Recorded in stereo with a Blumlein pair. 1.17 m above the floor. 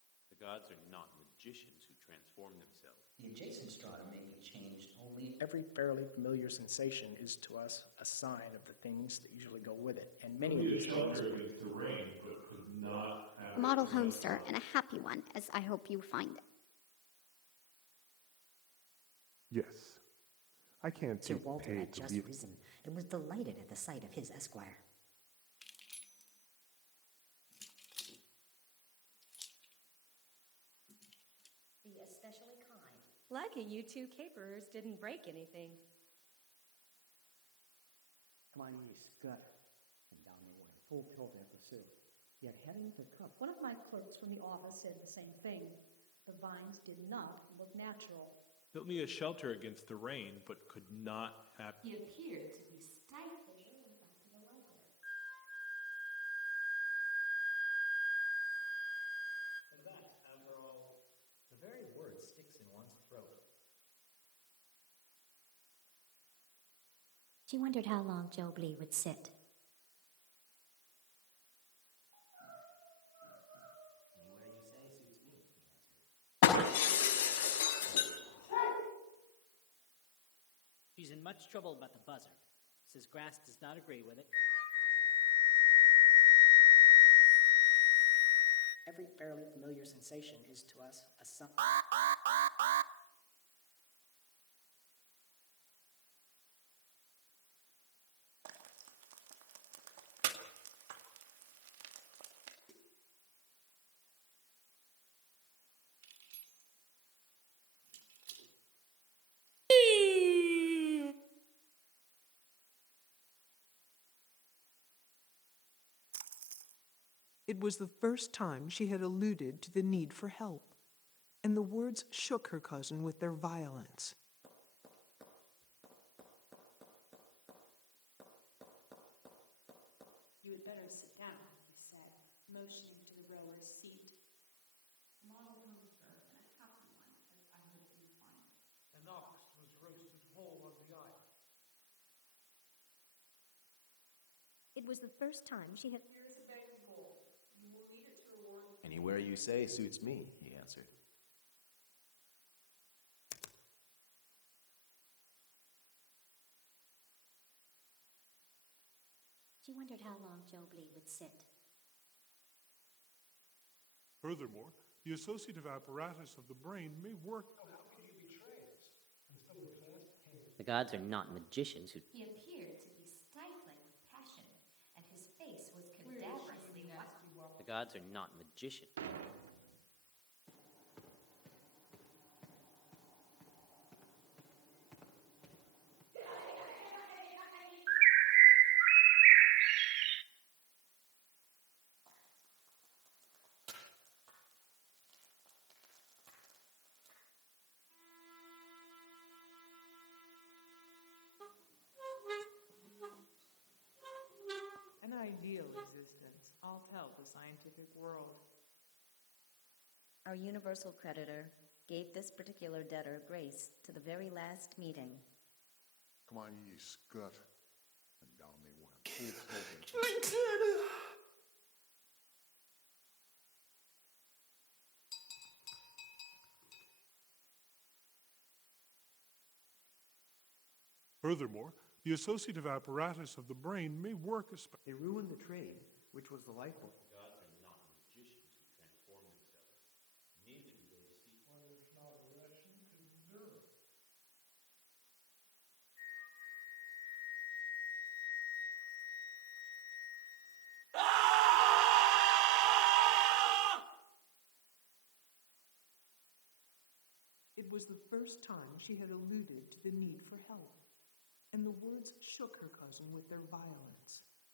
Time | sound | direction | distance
0.3 | a man speaking | 40° left | 1.6 m
3.2 | a man speaking | 35° right | 8 m
5.4 | a man speaking | 60° left | 1.0 m
10.4 | a man speaking | 70° right | 10 m
13.6 | a woman speaking | 45° left | 0.7 m
19.5 | a man speaking | 30° right | 0.6 m
21.2 | a man speaking | 25° right | 1.9 m
25.6 | keys jangling | 10° left | 1.1 m
31.8 | a woman speaking | 15° right | 7 m
33.3 | a woman speaking | 25° right | 1.6 m
38.5 | a man speaking | 65° right | 1.0 m
43.4 | a woman speaking | 70° right | 1.5 m
48.7 | a man speaking | 25° left | 1.1 m
51.8 | a woman speaking | 40° right | 9 m
53.5 | a woman speaking | 45° right | 7 m
55.0 | a flute | 10° left | 1.3 m
59.7 | a man speaking | 60° left | 5 m
61.5 | a man speaking | 40° left | 4.5 m
67.5 | a woman speaking | 45° right | 1.1 m
72.1 | crying | 60° right | 9 m
74.1 | a man speaking | 35° right | 9 m
76.4 | breaking glass | 50° left | 5 m
81.0 | a man speaking | 45° left | 1.0 m
84.3 | a flute | 50° left | 0.7 m
88.9 | a man speaking | 5° left | 3 m
91.6 | an alarm | 60° right | 0.6 m
98.5 | frying | 55° right | 1.9 m
102.7 | a snare drum | 10° right | 6 m
106.0 | keys jangling | 55° right | 2.5 m
109.7 | singing | 20° right | 1.1 m
116.1 | a splash | 60° right | 0.8 m
117.5 | a woman speaking | 15° left | 0.5 m
124.4 | tapping | 5° right | 5.5 m
130.4 | a woman speaking | 65° left | 2.5 m
135.2 | a woman speaking | 45° right | 7.5 m
138.9 | a man speaking | 50° left | 4 m
144.8 | a woman speaking | 65° left | 0.7 m
146.1 | a woman speaking | 70° right | 5.5 m
148.8 | a man speaking | 60° left | 1.2 m
153.3 | a finger snap | 45° left | 1.1 m
159.6 | a woman speaking | 20° right | 3 m
164.2 | a man speaking | 15° right | 1.0 m
167.6 | a man speaking | 50° left | 7.5 m
170.6 | a man speaking | 25° right | 0.7 m
172.1 | a woman speaking | 35° right | 6.5 m
176.0 | a woman speaking | 10° left | 6 m
177.6 | a man speaking | 10° left | 0.9 m
179.0 | dishes clattering | 65° right | 1.8 m
180.5 | footsteps | 5° right | 7 m
186.1 | laughter | 50° right | 6 m
187.9 | a bird | 40° right | 0.6 m
192.1 | frying | 30° right | 8 m
197.9 | a violin | 30° right | 9.5 m
201.4 | a squeak | 10° right | 0.6 m
205.0 | a woman speaking | 65° left | 1.4 m
210.2 | a woman speaking | 50° left | 1.0 m
216.3 | a man speaking | 30° left | 1.3 m
219.1 | a sneeze | 10° right | 1.9 m
225.1 | a bell | 35° left | 3 m
231.2 | a man speaking | 15° right | 0.5 m
234.9 | a man speaking | 45° left | 1.4 m
237.0 | a man speaking | 10° right | 6 m
241.4 | a man speaking | 50° right | 8 m
246.0 | a flute | 55° left | 6 m
250.9 | a scream | 40° right | 1.5 m
257.6 | a woman speaking | 70° left | 1.1 m